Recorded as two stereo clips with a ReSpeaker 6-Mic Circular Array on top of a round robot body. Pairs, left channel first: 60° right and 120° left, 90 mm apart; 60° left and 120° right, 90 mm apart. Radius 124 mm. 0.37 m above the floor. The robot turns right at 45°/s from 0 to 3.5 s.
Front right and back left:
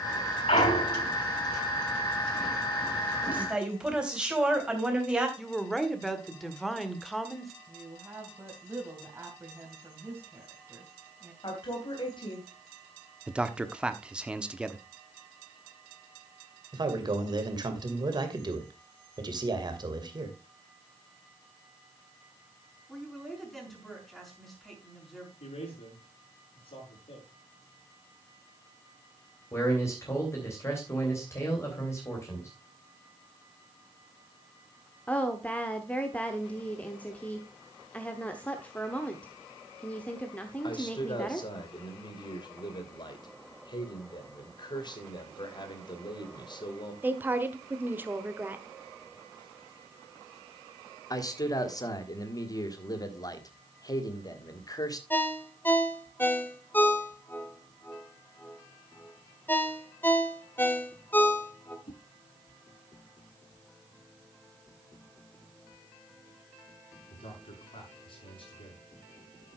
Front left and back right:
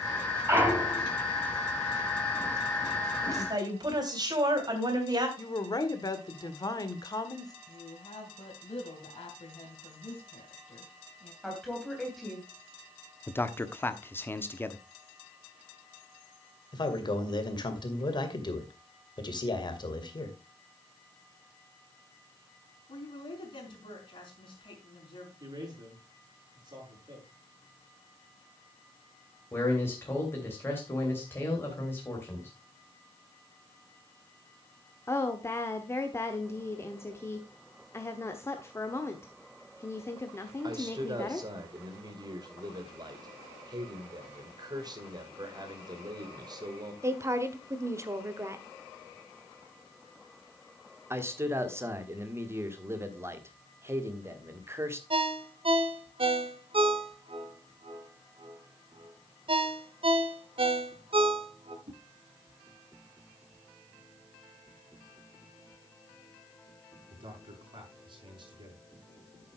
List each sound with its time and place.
0.5 s a clunk: 60° right, 4.5 m; by 1.1 s 30° right, 4.5 m
3.2 s a woman speaking: 175° right, 3.5 m; by 5.3 s 160° right, 3.5 m
5.4 s a woman speaking: 30° left, 1.7 m
7.7 s a woman speaking: 55° left, 2.5 m
11.4 s a woman speaking: 30° right, 3.5 m
13.3 s a man speaking: 55° left, 1.2 m
16.7 s a man speaking: 90° left, 2.5 m
22.9 s a woman speaking: 25° left, 4 m
25.4 s a man speaking: 70° right, 7 m
29.5 s a man speaking: 5° right, 3 m
35.1 s a woman speaking: 10° left, 1.2 m
40.6 s a man speaking: 85° right, 2.5 m
47.0 s a woman speaking: 175° right, 1.5 m
51.1 s a man speaking: 75° right, 1.9 m
55.1 s a ringtone: 130° right, 1.4 m
61.9 s a whoosh: 100° right, 2.5 m
67.1 s a man speaking: 85° right, 5.5 m